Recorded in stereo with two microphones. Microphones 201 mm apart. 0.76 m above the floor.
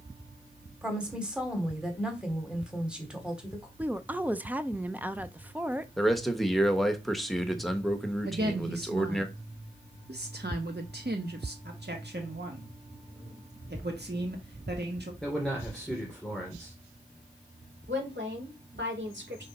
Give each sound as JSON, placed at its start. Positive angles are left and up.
{"t": 0.8, "sound": "a woman speaking", "side_deg": -5, "distance_m": 2.0}
{"t": 3.8, "sound": "a woman speaking", "side_deg": -10, "distance_m": 0.5}
{"t": 6.0, "sound": "a man speaking", "side_deg": 0, "distance_m": 1.0}
{"t": 8.2, "sound": "a woman speaking", "side_deg": -55, "distance_m": 0.9}
{"t": 11.7, "sound": "a man speaking", "side_deg": -55, "distance_m": 1.6}
{"t": 15.2, "sound": "a man speaking", "side_deg": 0, "distance_m": 2.5}
{"t": 17.9, "sound": "a woman speaking", "side_deg": -65, "distance_m": 2.5}